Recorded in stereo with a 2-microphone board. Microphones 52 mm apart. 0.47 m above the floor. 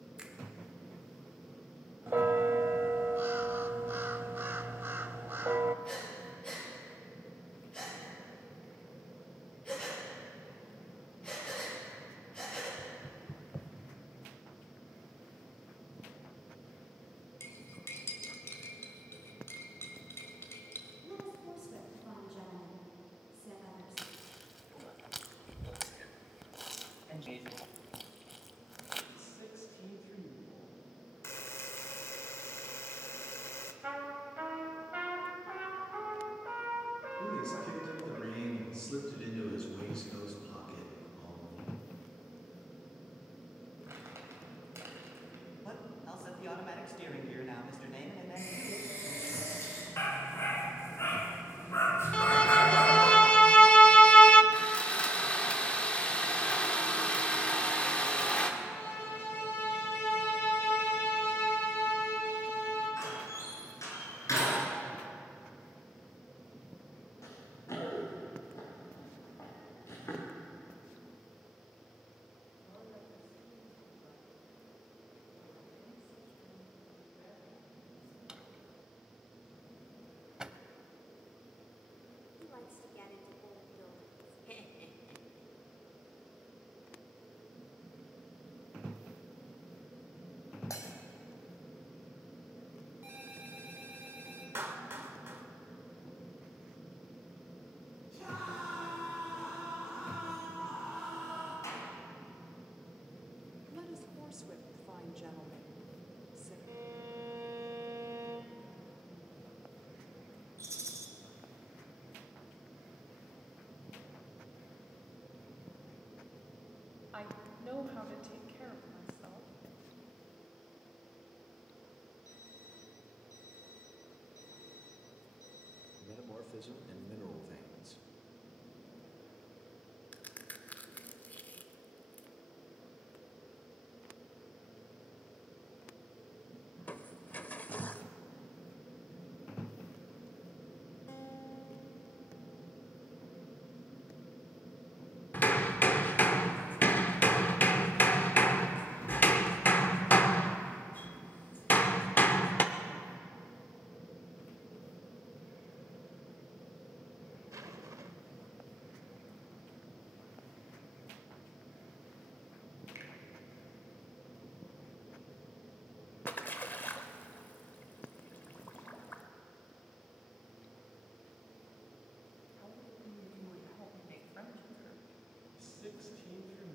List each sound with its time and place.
0.2 s a finger snap: 15° right (ahead or behind), 1.3 m
2.1 s a bell: 45° right (ahead or behind), 0.6 m
5.8 s breathing: 20° left (ahead or behind), 7 m
12.8 s knocking: 50° left (ahead or behind), 1.2 m
17.4 s cutlery clinking: 55° left (ahead or behind), 1.5 m
21.0 s a woman speaking: 10° right (ahead or behind), 6.5 m
24.0 s chewing: centre (ahead or behind), 0.6 m
29.1 s a man speaking: 60° left (ahead or behind), 3 m
31.2 s a buzzer: 55° left (ahead or behind), 0.7 m
33.8 s a trumpet: 30° right (ahead or behind), 2.5 m
37.2 s a man speaking: 15° left (ahead or behind), 6.5 m
43.9 s crumpling: 55° right (ahead or behind), 2.5 m
45.6 s a man speaking: 15° left (ahead or behind), 3 m
48.4 s a running tap: 55° left (ahead or behind), 5.5 m
50.0 s a dog barking: 55° left (ahead or behind), 2.5 m
52.1 s a violin: 20° left (ahead or behind), 0.6 m
54.5 s sawing: 25° left (ahead or behind), 1.2 m
58.6 s a violin: 40° left (ahead or behind), 4 m
63.0 s a door slam: 70° left (ahead or behind), 4.5 m
67.2 s running footsteps: 60° left (ahead or behind), 5 m; by 70.2 s 45° left (ahead or behind), 5.5 m
72.6 s a woman speaking: 55° left (ahead or behind), 6.5 m
78.3 s a drawer: 15° right (ahead or behind), 0.6 m
82.4 s a woman speaking: 45° left (ahead or behind), 1.5 m
84.5 s laughter: 30° left (ahead or behind), 1.3 m
90.7 s breaking glass: 80° left, 1.9 m
93.0 s a ringtone: 40° right (ahead or behind), 3 m
94.5 s a clap: 50° right (ahead or behind), 1.4 m
98.1 s a scream: 5° left (ahead or behind), 5 m
101.6 s a clap: 70° left (ahead or behind), 3.5 m
103.7 s a woman speaking: 10° right (ahead or behind), 1.0 m
106.7 s a violin: 70° right (ahead or behind), 0.7 m
110.6 s a rattle: 65° right (ahead or behind), 1.6 m
117.1 s a woman speaking: 20° right (ahead or behind), 1.9 m
122.2 s an alarm clock: 85° left, 6 m
126.0 s a man speaking: 5° left (ahead or behind), 1.3 m
130.1 s a crack: 35° left (ahead or behind), 0.6 m
136.8 s crushing: 30° left (ahead or behind), 0.5 m
141.1 s a guitar: 50° left (ahead or behind), 0.6 m
145.3 s hammering: 40° left (ahead or behind), 0.7 m
157.5 s a zipper: 80° right, 0.6 m
162.9 s a finger snap: 55° right (ahead or behind), 2.0 m
166.3 s a splash: 40° left (ahead or behind), 0.8 m
172.6 s a woman speaking: 40° left (ahead or behind), 2 m
175.5 s a man speaking: 10° left (ahead or behind), 3 m